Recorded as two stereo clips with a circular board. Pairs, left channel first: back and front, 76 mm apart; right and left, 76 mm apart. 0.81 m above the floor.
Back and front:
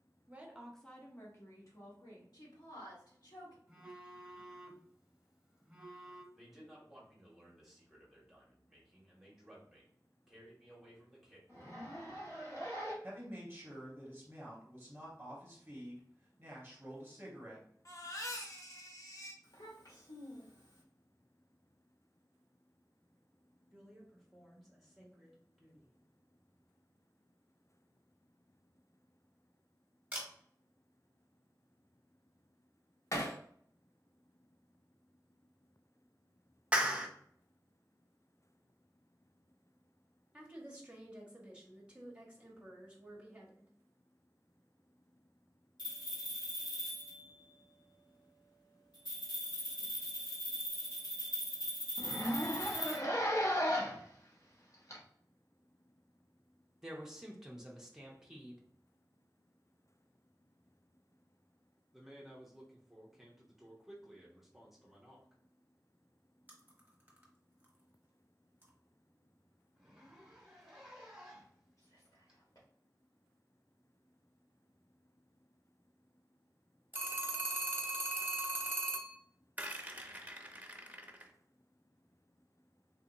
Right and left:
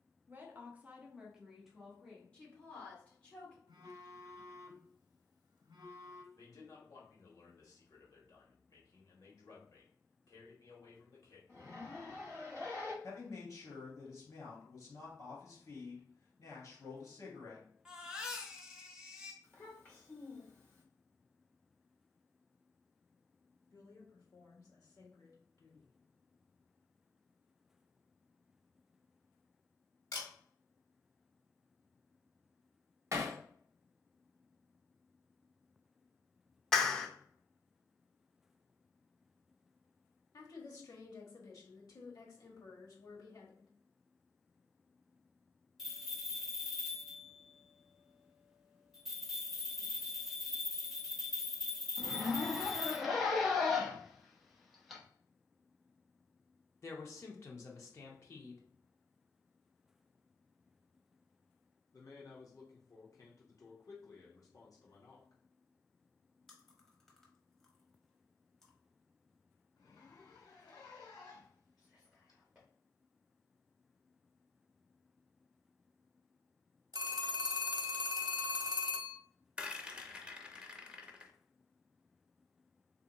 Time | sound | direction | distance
0.3 | a woman speaking | 50° left | 0.8 m
2.3 | a woman speaking | 165° right | 1.9 m
3.7 | a phone buzzing | 75° left | 0.8 m
6.3 | a man speaking | 85° right | 1.5 m
11.5 | a zipper | 145° right | 1.9 m
13.0 | a man speaking | 60° right | 1.7 m
17.9 | a baby crying | 165° left | 0.7 m
19.4 | a child speaking | 155° right | 1.7 m
23.7 | a woman speaking | 90° right | 1.4 m
30.1 | a camera shutter | 70° right | 1.2 m
33.1 | hammering | 135° left | 0.6 m
36.7 | a clap | 35° right | 0.6 m
40.3 | a woman speaking | 70° right | 1.2 m
45.8 | a bell | 175° left | 1.2 m
52.0 | a zipper | straight behind | 0.8 m
56.8 | a man speaking | 80° right | 0.7 m
61.9 | a man speaking | 85° right | 0.9 m
66.5 | chewing | 15° right | 0.9 m
69.8 | a zipper | 80° right | 1.4 m
71.8 | whispering | 175° left | 1.4 m
76.9 | a phone ringing | 60° left | 0.7 m
79.6 | a rattle | 35° left | 0.5 m